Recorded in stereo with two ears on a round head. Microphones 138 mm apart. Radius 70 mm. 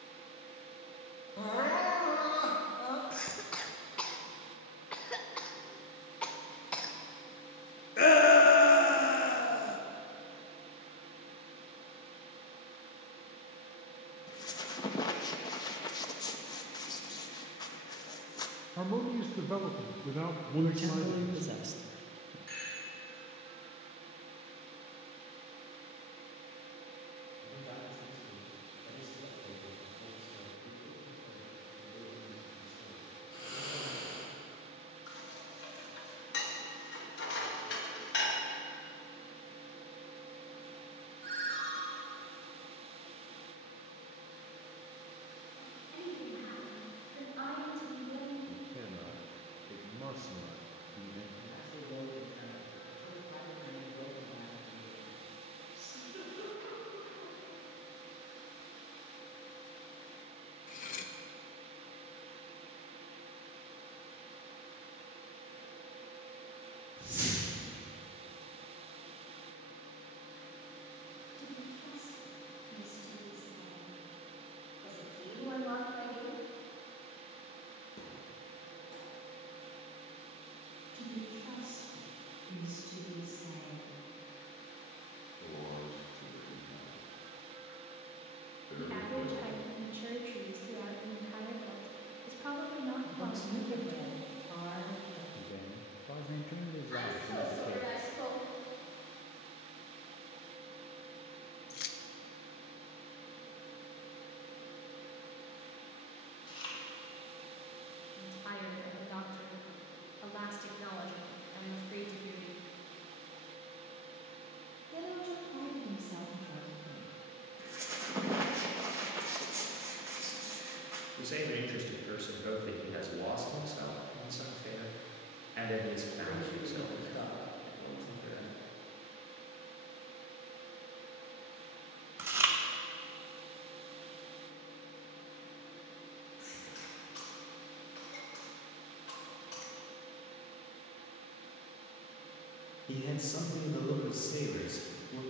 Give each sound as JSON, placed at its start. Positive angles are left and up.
{"t": 1.4, "sound": "crying", "side_deg": 30, "distance_m": 1.0}
{"t": 3.1, "sound": "a cough", "side_deg": 5, "distance_m": 0.7}
{"t": 8.0, "sound": "a shout", "side_deg": 60, "distance_m": 0.9}
{"t": 14.3, "sound": "a squeak", "side_deg": 25, "distance_m": 0.5}
{"t": 18.8, "sound": "a man speaking", "side_deg": -10, "distance_m": 0.6}
{"t": 20.6, "sound": "a man speaking", "side_deg": -50, "distance_m": 0.8}
{"t": 22.5, "sound": "a rattle", "side_deg": 5, "distance_m": 4.0}
{"t": 27.4, "sound": "a man speaking", "side_deg": 30, "distance_m": 2.5}
{"t": 33.3, "sound": "snoring", "side_deg": 30, "distance_m": 3.5}
{"t": 35.1, "sound": "dishes clattering", "side_deg": 80, "distance_m": 1.2}
{"t": 41.2, "sound": "a ringtone", "side_deg": -65, "distance_m": 3.5}
{"t": 45.6, "sound": "a woman speaking", "side_deg": -65, "distance_m": 3.5}
{"t": 48.5, "sound": "a man speaking", "side_deg": -20, "distance_m": 0.7}
{"t": 51.4, "sound": "a man speaking", "side_deg": 60, "distance_m": 2.5}
{"t": 55.7, "sound": "a giggle", "side_deg": -45, "distance_m": 2.5}
{"t": 60.7, "sound": "cutlery clinking", "side_deg": 55, "distance_m": 0.6}
{"t": 67.0, "sound": "a whoosh", "side_deg": -15, "distance_m": 2.5}
{"t": 71.4, "sound": "a woman speaking", "side_deg": 25, "distance_m": 3.0}
{"t": 74.8, "sound": "a woman speaking", "side_deg": 5, "distance_m": 3.0}
{"t": 78.0, "sound": "an explosion", "side_deg": 35, "distance_m": 3.5}
{"t": 80.9, "sound": "a woman speaking", "side_deg": -10, "distance_m": 3.5}
{"t": 85.4, "sound": "a man speaking", "side_deg": 45, "distance_m": 1.6}
{"t": 88.8, "sound": "a woman speaking", "side_deg": -15, "distance_m": 1.6}
{"t": 93.0, "sound": "a woman speaking", "side_deg": 0, "distance_m": 2.0}
{"t": 95.3, "sound": "a man speaking", "side_deg": 45, "distance_m": 0.5}
{"t": 96.9, "sound": "a woman speaking", "side_deg": 15, "distance_m": 4.0}
{"t": 101.7, "sound": "keys jangling", "side_deg": 65, "distance_m": 0.5}
{"t": 106.5, "sound": "chewing", "side_deg": 30, "distance_m": 1.4}
{"t": 108.2, "sound": "a woman speaking", "side_deg": 20, "distance_m": 1.6}
{"t": 114.9, "sound": "a woman speaking", "side_deg": -40, "distance_m": 1.0}
{"t": 117.6, "sound": "a squeak", "side_deg": -15, "distance_m": 0.9}
{"t": 121.2, "sound": "a man speaking", "side_deg": -60, "distance_m": 1.4}
{"t": 126.2, "sound": "a man speaking", "side_deg": 65, "distance_m": 2.0}
{"t": 132.2, "sound": "chewing", "side_deg": -15, "distance_m": 0.6}
{"t": 136.4, "sound": "a cough", "side_deg": 75, "distance_m": 2.5}
{"t": 142.9, "sound": "a man speaking", "side_deg": 35, "distance_m": 1.6}